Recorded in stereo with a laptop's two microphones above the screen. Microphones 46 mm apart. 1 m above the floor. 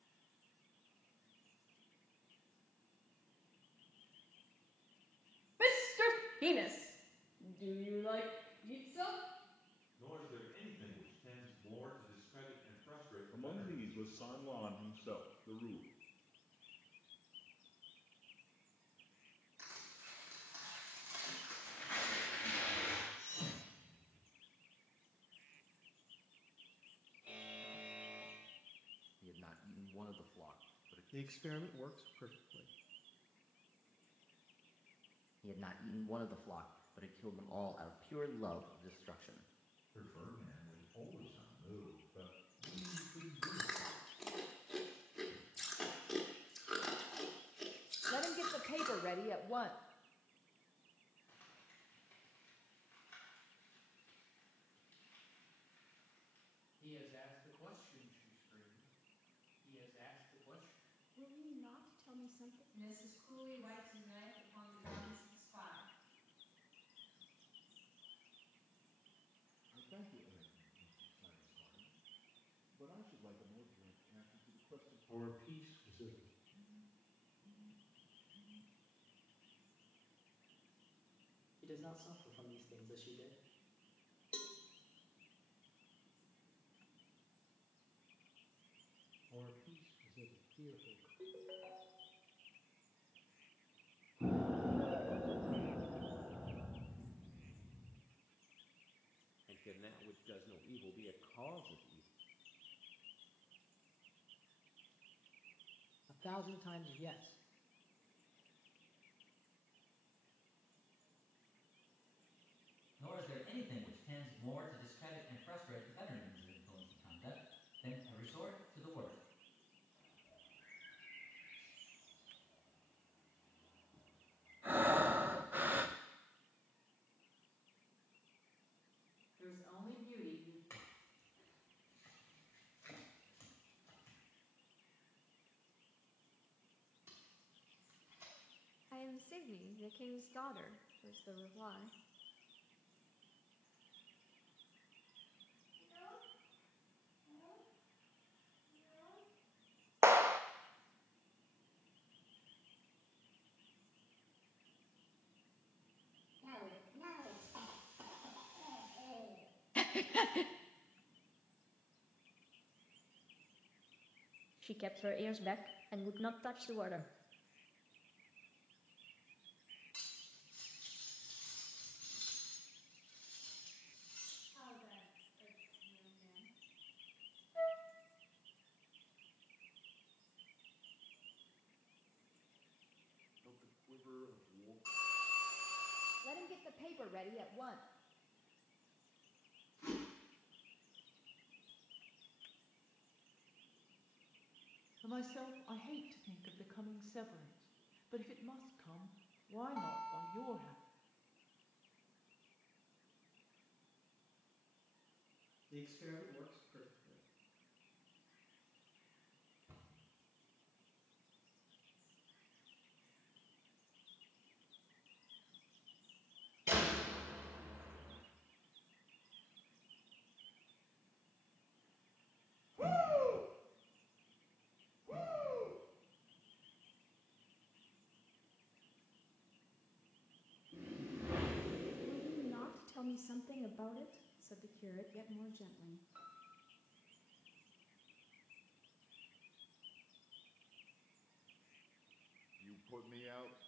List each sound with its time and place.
5.6 s a shout: 55° right (ahead or behind), 1.1 m; by 9.2 s 55° left (ahead or behind), 2 m
10.0 s a man speaking: 55° left (ahead or behind), 3 m
13.3 s a man speaking: 55° left (ahead or behind), 1.2 m
19.6 s crushing: 75° right (ahead or behind), 3 m
21.5 s tearing paper: 50° left (ahead or behind), 2 m
23.2 s a thud: 65° left (ahead or behind), 4 m
27.3 s a buzzer: 35° right (ahead or behind), 1.2 m
29.2 s a man speaking: 20° left (ahead or behind), 1.1 m
31.1 s a man speaking: 10° left (ahead or behind), 0.6 m
35.4 s a man speaking: 30° left (ahead or behind), 1.1 m
39.9 s a man speaking: 75° left (ahead or behind), 3 m
42.6 s chewing: 10° left (ahead or behind), 2.0 m
48.1 s a woman speaking: 35° left (ahead or behind), 0.7 m
51.3 s crumpling: 55° left (ahead or behind), 3.5 m
56.8 s a man speaking: 85° left, 5.5 m
61.2 s a woman speaking: 25° right (ahead or behind), 1.1 m
62.7 s a woman speaking: 45° right (ahead or behind), 4.5 m
64.8 s a crack: 55° left (ahead or behind), 4 m
69.7 s a man speaking: 65° right (ahead or behind), 1.3 m
75.1 s a man speaking: 60° left (ahead or behind), 2 m
76.5 s a phone buzzing: 60° right (ahead or behind), 2.5 m
81.6 s a man speaking: 15° left (ahead or behind), 1.9 m
84.3 s a cowbell: 30° left (ahead or behind), 1.1 m
89.3 s a man speaking: 15° right (ahead or behind), 1.3 m
91.2 s a ringtone: 50° right (ahead or behind), 1.5 m
94.2 s an explosion: 20° right (ahead or behind), 2 m
99.5 s a man speaking: 55° left (ahead or behind), 0.6 m
106.1 s a man speaking: 35° left (ahead or behind), 0.6 m
113.0 s a man speaking: 85° left, 5 m
120.0 s a bird: 80° left, 5.5 m
124.7 s breathing: 45° right (ahead or behind), 0.5 m
129.4 s a woman speaking: 75° left (ahead or behind), 3 m
130.7 s a clink: 75° left (ahead or behind), 3.5 m
137.1 s tape being pulled: 65° right (ahead or behind), 2.5 m
138.9 s a woman speaking: 35° left (ahead or behind), 0.8 m
145.8 s a child speaking: 70° left (ahead or behind), 4.5 m
150.0 s a clap: 70° right (ahead or behind), 0.6 m
156.4 s a cough: 50° right (ahead or behind), 2.0 m
159.8 s breathing: 30° left (ahead or behind), 0.5 m
164.6 s a woman speaking: 10° right (ahead or behind), 0.5 m
169.9 s cutlery clinking: 35° left (ahead or behind), 1.0 m
174.5 s a woman speaking: 70° left (ahead or behind), 5 m
177.6 s a flute: 45° left (ahead or behind), 3 m
183.4 s a man speaking: 25° right (ahead or behind), 1.9 m
184.8 s a phone ringing: 75° left (ahead or behind), 5 m
186.2 s a woman speaking: 5° left (ahead or behind), 0.5 m
189.8 s a whoosh: 85° left, 5 m
195.0 s a woman speaking: 15° left (ahead or behind), 1.5 m
199.8 s a guitar: centre (ahead or behind), 1.9 m
205.7 s a man speaking: centre (ahead or behind), 1.7 m
209.7 s a cupboard door: 80° right, 3.5 m
216.7 s a door slam: 75° right (ahead or behind), 2 m
222.8 s a shout: 65° right (ahead or behind), 1.3 m
225.1 s a shout: 10° left (ahead or behind), 1.2 m
230.7 s a whoosh: 70° right (ahead or behind), 3.5 m
232.1 s a woman speaking: 60° left (ahead or behind), 1.0 m
236.2 s a piano: 30° right (ahead or behind), 1.2 m
242.6 s a man speaking: 20° right (ahead or behind), 0.6 m